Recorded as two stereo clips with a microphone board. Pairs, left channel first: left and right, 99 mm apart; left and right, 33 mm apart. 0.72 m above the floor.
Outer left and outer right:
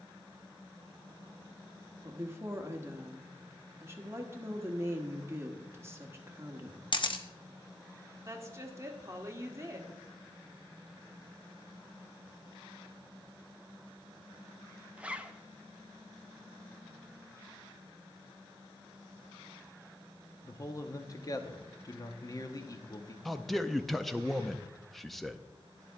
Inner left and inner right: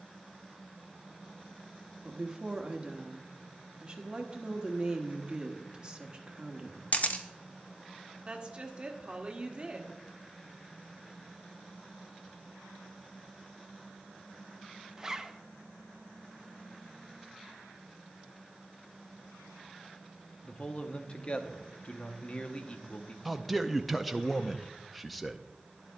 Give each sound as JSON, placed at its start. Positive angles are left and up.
{"t": 2.0, "sound": "a woman speaking", "side_deg": -25, "distance_m": 1.3}
{"t": 6.9, "sound": "a camera shutter", "side_deg": 55, "distance_m": 0.9}
{"t": 8.2, "sound": "a woman speaking", "side_deg": -30, "distance_m": 1.4}
{"t": 15.0, "sound": "a zipper", "side_deg": -15, "distance_m": 0.7}
{"t": 20.4, "sound": "a man speaking", "side_deg": 35, "distance_m": 0.9}
{"t": 23.2, "sound": "a man speaking", "side_deg": 5, "distance_m": 0.5}